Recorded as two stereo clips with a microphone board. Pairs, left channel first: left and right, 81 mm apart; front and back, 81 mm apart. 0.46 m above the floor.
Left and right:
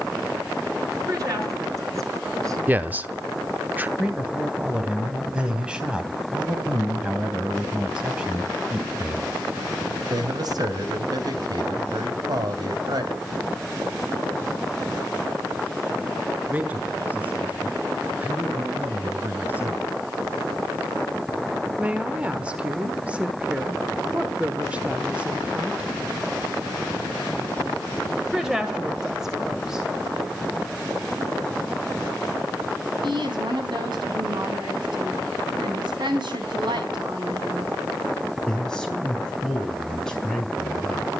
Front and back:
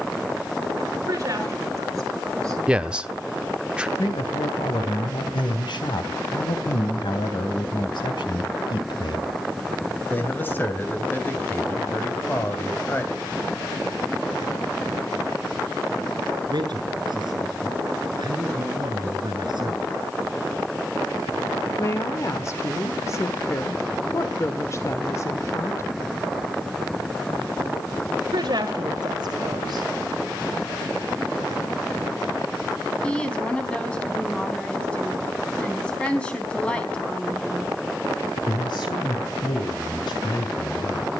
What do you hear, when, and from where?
1.1 s a woman speaking: 135° right, 5.5 m
2.7 s a man speaking: 125° right, 0.9 m
4.0 s a man speaking: 10° right, 3.5 m
10.1 s a man speaking: 65° right, 3 m
16.5 s a man speaking: 155° right, 8.5 m
21.8 s a woman speaking: 25° right, 1.6 m
28.3 s a woman speaking: 170° right, 2.0 m
33.0 s a woman speaking: 80° right, 4.5 m
38.5 s a man speaking: 10° left, 4 m